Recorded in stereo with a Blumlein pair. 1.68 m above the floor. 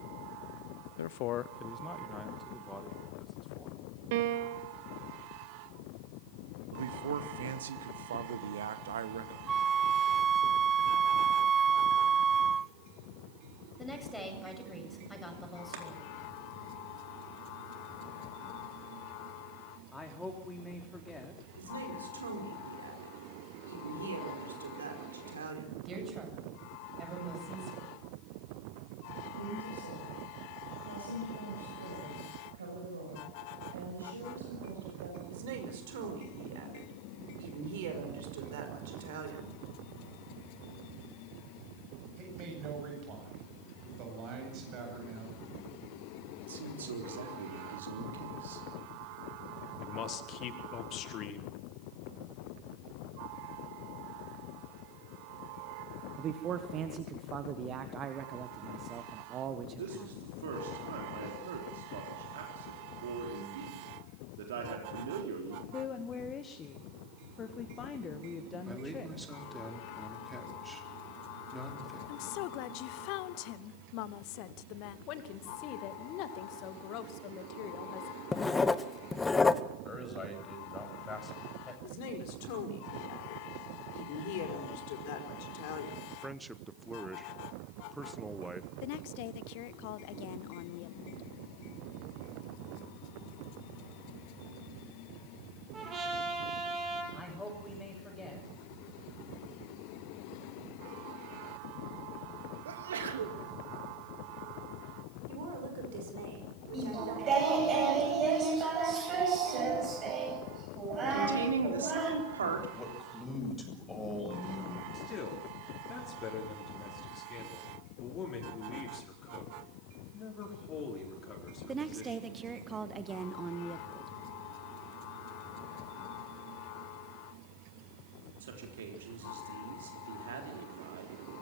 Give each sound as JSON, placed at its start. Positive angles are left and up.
{"t": 1.0, "sound": "a man speaking", "azimuth_deg": 70, "distance_m": 0.5}
{"t": 4.1, "sound": "a piano", "azimuth_deg": -50, "distance_m": 1.1}
{"t": 6.7, "sound": "a man speaking", "azimuth_deg": -65, "distance_m": 1.5}
{"t": 9.5, "sound": "a flute", "azimuth_deg": -20, "distance_m": 0.5}
{"t": 13.8, "sound": "a woman speaking", "azimuth_deg": 0, "distance_m": 7.5}
{"t": 15.7, "sound": "chopping", "azimuth_deg": -50, "distance_m": 4.0}
{"t": 19.9, "sound": "a man speaking", "azimuth_deg": 5, "distance_m": 3.0}
{"t": 21.6, "sound": "a woman speaking", "azimuth_deg": -70, "distance_m": 5.0}
{"t": 25.9, "sound": "a woman speaking", "azimuth_deg": -25, "distance_m": 8.0}
{"t": 29.4, "sound": "a woman speaking", "azimuth_deg": -70, "distance_m": 6.5}
{"t": 35.3, "sound": "a woman speaking", "azimuth_deg": -55, "distance_m": 5.0}
{"t": 42.2, "sound": "a man speaking", "azimuth_deg": -40, "distance_m": 9.0}
{"t": 46.4, "sound": "a man speaking", "azimuth_deg": -60, "distance_m": 4.0}
{"t": 49.8, "sound": "a man speaking", "azimuth_deg": 35, "distance_m": 2.0}
{"t": 56.2, "sound": "a man speaking", "azimuth_deg": -30, "distance_m": 1.5}
{"t": 59.7, "sound": "a man speaking", "azimuth_deg": -60, "distance_m": 4.0}
{"t": 65.7, "sound": "a woman speaking", "azimuth_deg": 25, "distance_m": 1.5}
{"t": 68.7, "sound": "a man speaking", "azimuth_deg": -5, "distance_m": 4.5}
{"t": 72.1, "sound": "a woman speaking", "azimuth_deg": 45, "distance_m": 1.2}
{"t": 75.1, "sound": "a woman speaking", "azimuth_deg": 40, "distance_m": 2.5}
{"t": 78.3, "sound": "writing", "azimuth_deg": 10, "distance_m": 1.0}
{"t": 79.8, "sound": "a man speaking", "azimuth_deg": 15, "distance_m": 7.5}
{"t": 81.8, "sound": "a woman speaking", "azimuth_deg": 50, "distance_m": 5.5}
{"t": 86.1, "sound": "a man speaking", "azimuth_deg": -10, "distance_m": 1.2}
{"t": 88.8, "sound": "a woman speaking", "azimuth_deg": 45, "distance_m": 0.9}
{"t": 95.7, "sound": "a trumpet", "azimuth_deg": -25, "distance_m": 7.5}
{"t": 97.1, "sound": "a man speaking", "azimuth_deg": 0, "distance_m": 7.5}
{"t": 102.7, "sound": "a sneeze", "azimuth_deg": -65, "distance_m": 3.0}
{"t": 105.3, "sound": "a woman speaking", "azimuth_deg": -55, "distance_m": 7.0}
{"t": 106.7, "sound": "singing", "azimuth_deg": -30, "distance_m": 10.0}
{"t": 111.1, "sound": "a woman speaking", "azimuth_deg": -65, "distance_m": 3.5}
{"t": 112.8, "sound": "a man speaking", "azimuth_deg": 5, "distance_m": 7.5}
{"t": 114.9, "sound": "a man speaking", "azimuth_deg": 25, "distance_m": 5.0}
{"t": 121.7, "sound": "a woman speaking", "azimuth_deg": -20, "distance_m": 1.4}
{"t": 128.4, "sound": "a man speaking", "azimuth_deg": -60, "distance_m": 3.5}